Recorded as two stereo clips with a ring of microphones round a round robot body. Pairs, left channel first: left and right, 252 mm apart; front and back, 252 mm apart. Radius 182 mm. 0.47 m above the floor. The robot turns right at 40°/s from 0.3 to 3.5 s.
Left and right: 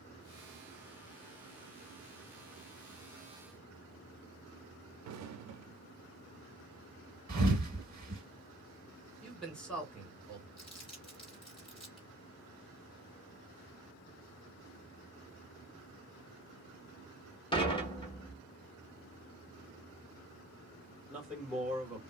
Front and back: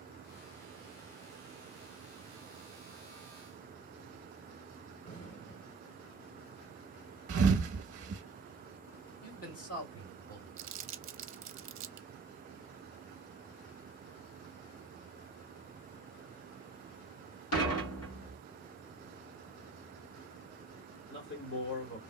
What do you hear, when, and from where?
5.0 s an explosion: 70° right, 0.6 m
7.3 s a thud: 150° right, 0.5 m
9.2 s a man speaking: 5° left, 2.5 m
10.6 s crumpling: 160° left, 0.7 m
17.5 s dishes clattering: 20° left, 1.7 m
21.1 s a man speaking: straight ahead, 1.5 m